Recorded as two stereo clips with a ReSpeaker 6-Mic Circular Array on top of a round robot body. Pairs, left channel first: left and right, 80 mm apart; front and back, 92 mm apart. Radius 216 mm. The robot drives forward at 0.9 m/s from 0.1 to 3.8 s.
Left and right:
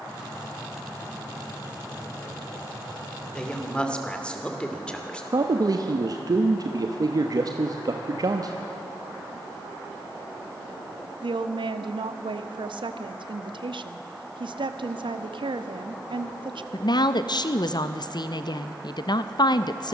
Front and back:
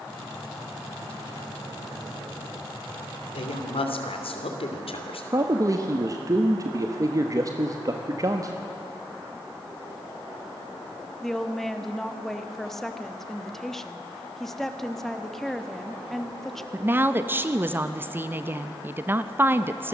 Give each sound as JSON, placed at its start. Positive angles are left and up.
{"t": 3.4, "sound": "a woman speaking", "azimuth_deg": 10, "distance_m": 3.0}
{"t": 5.3, "sound": "a man speaking", "azimuth_deg": -130, "distance_m": 1.3}
{"t": 11.2, "sound": "a woman speaking", "azimuth_deg": -85, "distance_m": 1.3}
{"t": 16.7, "sound": "a woman speaking", "azimuth_deg": 115, "distance_m": 0.8}